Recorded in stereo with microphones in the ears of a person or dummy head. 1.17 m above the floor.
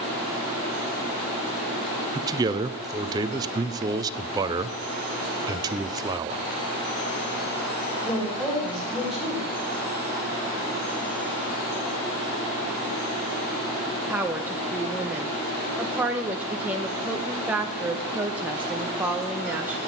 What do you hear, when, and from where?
2.1 s a man speaking: 20° right (ahead or behind), 0.6 m
8.0 s a woman speaking: 10° left (ahead or behind), 4.5 m
14.1 s a woman speaking: 10° right (ahead or behind), 1.0 m